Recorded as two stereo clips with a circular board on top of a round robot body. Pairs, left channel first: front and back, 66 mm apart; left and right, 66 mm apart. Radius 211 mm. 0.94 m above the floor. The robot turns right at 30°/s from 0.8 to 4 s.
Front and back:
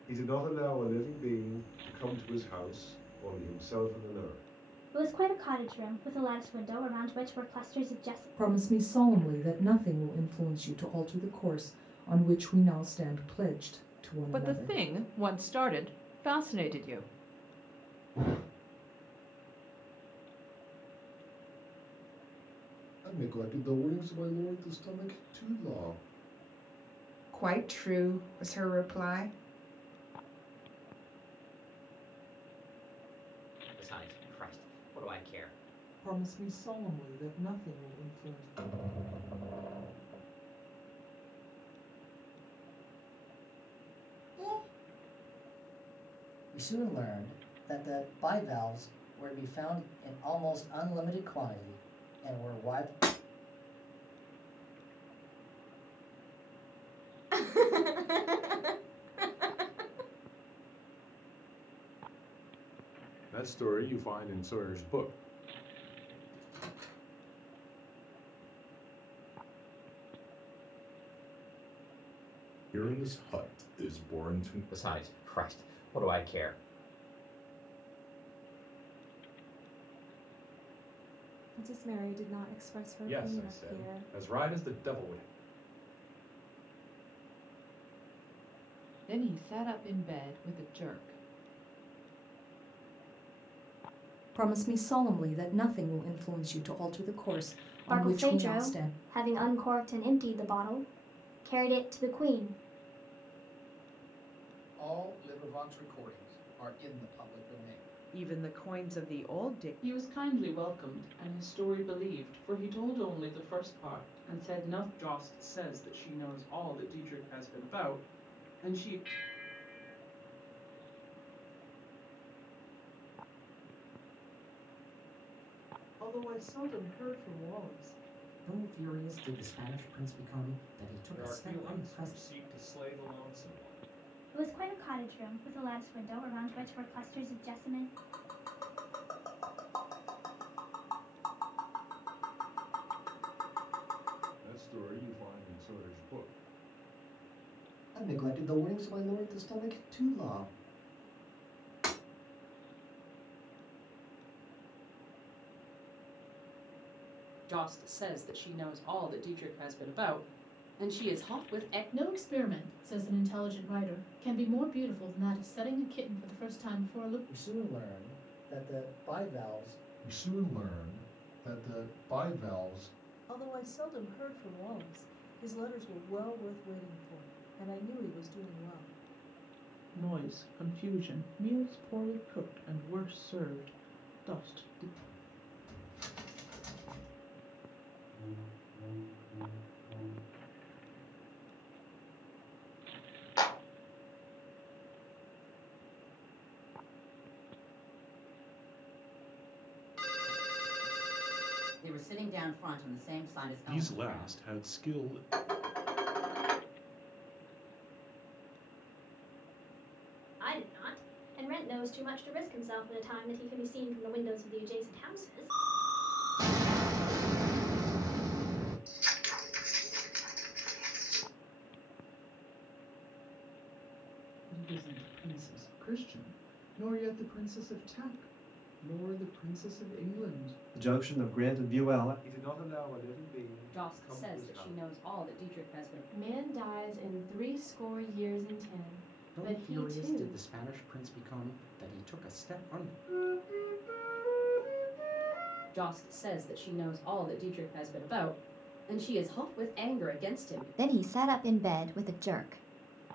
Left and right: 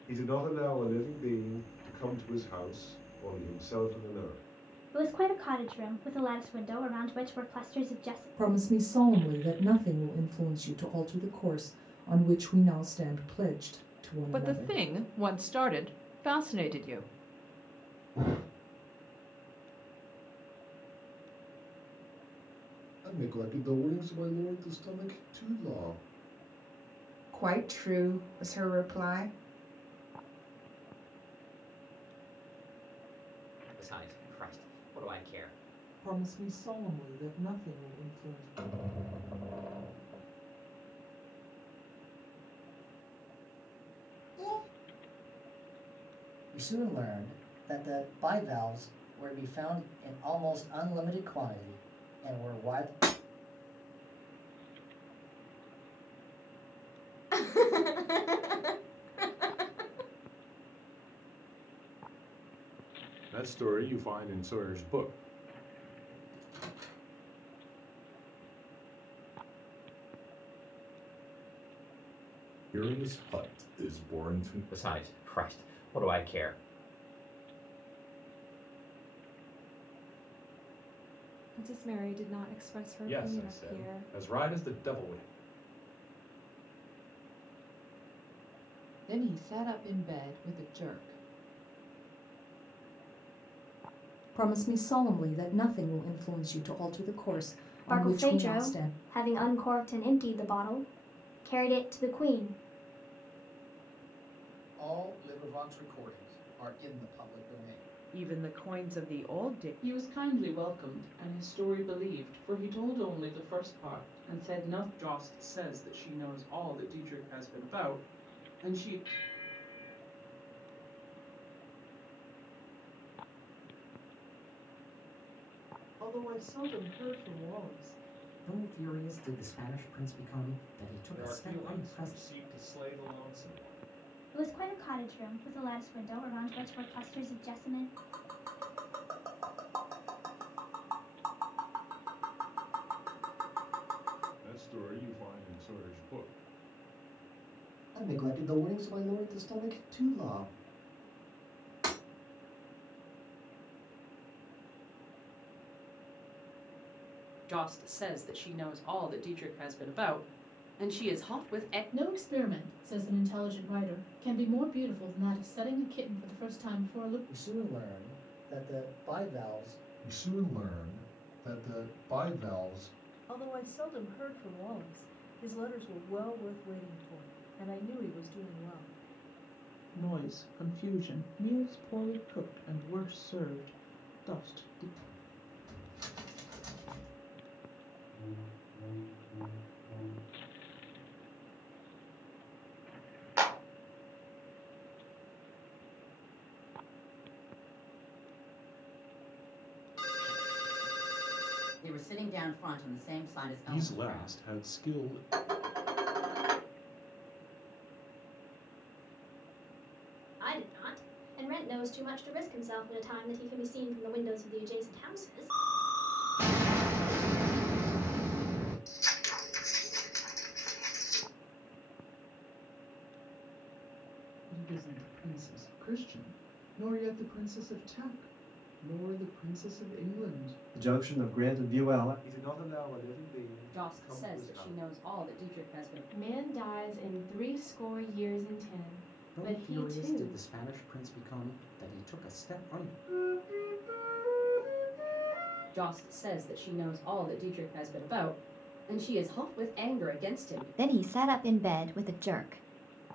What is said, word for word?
He did not allow a living being to come to his house, only himself and the nurse. It was quite a cottage room, with a lattice window, around which were clusters of jessamine. Promise me solemnly that nothing will influence you to alter the course on which we now stand pledged to one But another. But the thing, once started, fascinated you. I've neglected the warnings of my lord the stomach too long. Quite true, was her reply. Besides, Christ, what do I care? Promise me solemnly that nothing will influence. We soon learned that the bivalves were to be found in almost unlimited quantity and were widely That story you find in Sawyer's book. Curious hut is born to... Besides, Christ, what do I care? Princess Mary did not express her yes, opinion I said, of Pierre. As right as the devil would. Then he sat up in bed with a jerk. Promise me solemnly that nothing will influence you to alter the course on which we now stand. Having uncorked and emptied the bottle, carried it to the Queen. All LibriVox recordings are in the public domain. Even the coins of the old days. He was kindly welcomed and his story believed, for he told only the first part and said nothing. Jost says that she knows all that Dietrich has been about, and she... Although I seldom heard from Wallace. How furious did the Spanish prince become that he took there a step unprecedented seek to slay the lonesome one. It was quite a cottage room, with a lattice window, around which were clusters of jessamine. That story you find in Sawyer's book. I've neglected the warnings of my lord the stomach too long. Jost says that she knows all that Dietrich has been about, and she is hot with egg. No experiment, says an intelligent writer, can be more beautiful than that of setting a kitten for the first time before a look. We soon learn that the bivalves. We soon learn that the bivalves. Although I seldom heard from Wallace, his letters were well worth waiting for, and I knew he was doing well. Noise, confusion, meals poorly cooked and worse served, dust. They were sitting down front on the same side as These last had skill. I did not, and Rent knows too much to risk himself at a time that he can be seen from the windows of the adjacent houses. It isn't the Princess Christian, nor yet the Princess of Teck, nor the Princess of England. The junction of Grant and Buell. He did not allow a living being. Jost says that she knows all that Dietrich has been. Man dies in three score years and ten. How but furious he too. Did the Spanish prince become that he took a step on. Jost says that she knows all that Dietrich has been about, and she is hot with anger against him. Then he sat up in bed with a jerk.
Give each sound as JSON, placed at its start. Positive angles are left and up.
{"t": 0.1, "sound": "a man speaking", "azimuth_deg": 40, "distance_m": 1.6}
{"t": 4.9, "sound": "a woman speaking", "azimuth_deg": -165, "distance_m": 0.5}
{"t": 8.4, "sound": "a woman speaking", "azimuth_deg": -110, "distance_m": 0.8}
{"t": 14.3, "sound": "a woman speaking", "azimuth_deg": -140, "distance_m": 0.8}
{"t": 18.1, "sound": "a thud", "azimuth_deg": -115, "distance_m": 1.7}
{"t": 23.0, "sound": "a man speaking", "azimuth_deg": -60, "distance_m": 2.0}
{"t": 27.3, "sound": "a woman speaking", "azimuth_deg": -100, "distance_m": 0.9}
{"t": 33.8, "sound": "a man speaking", "azimuth_deg": -70, "distance_m": 1.4}
{"t": 36.0, "sound": "a woman speaking", "azimuth_deg": -105, "distance_m": 2.0}
{"t": 38.6, "sound": "a squeak", "azimuth_deg": -100, "distance_m": 1.2}
{"t": 44.4, "sound": "a child speaking", "azimuth_deg": 110, "distance_m": 1.3}
{"t": 46.5, "sound": "a man speaking", "azimuth_deg": -50, "distance_m": 1.2}
{"t": 53.0, "sound": "breaking glass", "azimuth_deg": -60, "distance_m": 1.3}
{"t": 57.3, "sound": "laughter", "azimuth_deg": 130, "distance_m": 0.8}
{"t": 63.3, "sound": "a man speaking", "azimuth_deg": -45, "distance_m": 0.5}
{"t": 66.3, "sound": "a microwave", "azimuth_deg": -130, "distance_m": 1.0}
{"t": 72.7, "sound": "a man speaking", "azimuth_deg": -85, "distance_m": 1.0}
{"t": 74.7, "sound": "a man speaking", "azimuth_deg": 35, "distance_m": 0.6}
{"t": 81.5, "sound": "a woman speaking", "azimuth_deg": -160, "distance_m": 0.7}
{"t": 83.1, "sound": "a man speaking", "azimuth_deg": 135, "distance_m": 1.4}
{"t": 89.1, "sound": "a woman speaking", "azimuth_deg": -110, "distance_m": 0.8}
{"t": 94.4, "sound": "a woman speaking", "azimuth_deg": 90, "distance_m": 0.6}
{"t": 97.9, "sound": "a woman speaking", "azimuth_deg": 135, "distance_m": 1.1}
{"t": 104.8, "sound": "a man speaking", "azimuth_deg": -65, "distance_m": 2.0}
{"t": 108.1, "sound": "a woman speaking", "azimuth_deg": -70, "distance_m": 0.7}
{"t": 109.8, "sound": "a woman speaking", "azimuth_deg": -90, "distance_m": 1.6}
{"t": 115.0, "sound": "a woman speaking", "azimuth_deg": -55, "distance_m": 1.9}
{"t": 119.0, "sound": "a bell", "azimuth_deg": 95, "distance_m": 0.5}
{"t": 126.0, "sound": "a woman speaking", "azimuth_deg": -95, "distance_m": 2.0}
{"t": 128.5, "sound": "a man speaking", "azimuth_deg": 145, "distance_m": 2.0}
{"t": 131.1, "sound": "a man speaking", "azimuth_deg": -80, "distance_m": 2.0}
{"t": 134.3, "sound": "a woman speaking", "azimuth_deg": 125, "distance_m": 1.6}
{"t": 138.0, "sound": "tapping", "azimuth_deg": -45, "distance_m": 0.6}
{"t": 144.4, "sound": "a man speaking", "azimuth_deg": -175, "distance_m": 0.8}
{"t": 147.9, "sound": "a man speaking", "azimuth_deg": -90, "distance_m": 2.5}
{"t": 151.8, "sound": "breaking glass", "azimuth_deg": -95, "distance_m": 2.0}
{"t": 157.5, "sound": "a woman speaking", "azimuth_deg": -170, "distance_m": 0.8}
{"t": 161.9, "sound": "a woman speaking", "azimuth_deg": -90, "distance_m": 1.5}
{"t": 167.3, "sound": "a man speaking", "azimuth_deg": -60, "distance_m": 1.6}
{"t": 170.0, "sound": "a man speaking", "azimuth_deg": -100, "distance_m": 2.5}
{"t": 173.3, "sound": "a woman speaking", "azimuth_deg": 25, "distance_m": 0.7}
{"t": 179.9, "sound": "a woman speaking", "azimuth_deg": 115, "distance_m": 0.7}
{"t": 185.0, "sound": "a cupboard door", "azimuth_deg": -105, "distance_m": 1.9}
{"t": 188.1, "sound": "a whoosh", "azimuth_deg": -65, "distance_m": 1.7}
{"t": 193.4, "sound": "a clap", "azimuth_deg": -35, "distance_m": 0.6}
{"t": 200.0, "sound": "a ringtone", "azimuth_deg": 80, "distance_m": 0.5}
{"t": 201.8, "sound": "a woman speaking", "azimuth_deg": 135, "distance_m": 1.6}
{"t": 203.7, "sound": "a man speaking", "azimuth_deg": 100, "distance_m": 0.6}
{"t": 205.3, "sound": "dishes clattering", "azimuth_deg": -75, "distance_m": 0.9}
{"t": 210.4, "sound": "a woman speaking", "azimuth_deg": -115, "distance_m": 1.4}
{"t": 215.5, "sound": "an explosion", "azimuth_deg": -145, "distance_m": 0.6}
{"t": 218.9, "sound": "scissors", "azimuth_deg": 115, "distance_m": 1.4}
{"t": 224.5, "sound": "a woman speaking", "azimuth_deg": -105, "distance_m": 2.5}
{"t": 230.8, "sound": "a man speaking", "azimuth_deg": -90, "distance_m": 0.9}
{"t": 232.2, "sound": "a man speaking", "azimuth_deg": 70, "distance_m": 1.1}
{"t": 233.7, "sound": "a woman speaking", "azimuth_deg": -75, "distance_m": 0.8}
{"t": 236.1, "sound": "a woman speaking", "azimuth_deg": 130, "distance_m": 1.3}
{"t": 239.4, "sound": "a man speaking", "azimuth_deg": 100, "distance_m": 0.9}
{"t": 243.1, "sound": "a flute", "azimuth_deg": -60, "distance_m": 1.9}
{"t": 245.7, "sound": "a woman speaking", "azimuth_deg": -85, "distance_m": 1.8}
{"t": 250.8, "sound": "a woman speaking", "azimuth_deg": -140, "distance_m": 0.6}